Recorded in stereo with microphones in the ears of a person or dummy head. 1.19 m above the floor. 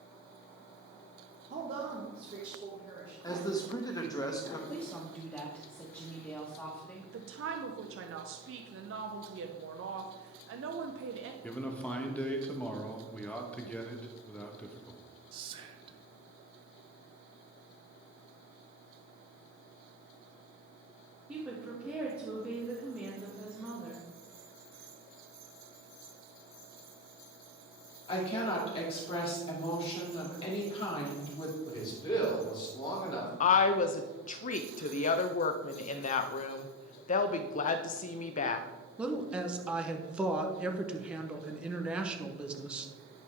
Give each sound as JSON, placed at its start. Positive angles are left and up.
{"t": 1.5, "sound": "a woman speaking", "side_deg": -35, "distance_m": 0.8}
{"t": 3.2, "sound": "a man speaking", "side_deg": 20, "distance_m": 1.1}
{"t": 4.7, "sound": "a woman speaking", "side_deg": 10, "distance_m": 1.2}
{"t": 7.0, "sound": "a woman speaking", "side_deg": -65, "distance_m": 0.6}
{"t": 11.4, "sound": "a man speaking", "side_deg": 10, "distance_m": 0.9}
{"t": 15.3, "sound": "whispering", "side_deg": -30, "distance_m": 1.3}
{"t": 21.3, "sound": "a woman speaking", "side_deg": -10, "distance_m": 2.0}
{"t": 28.1, "sound": "a woman speaking", "side_deg": 35, "distance_m": 2.5}
{"t": 31.6, "sound": "a man speaking", "side_deg": 30, "distance_m": 3.0}
{"t": 33.4, "sound": "a woman speaking", "side_deg": 45, "distance_m": 0.6}
{"t": 39.0, "sound": "a woman speaking", "side_deg": -5, "distance_m": 0.7}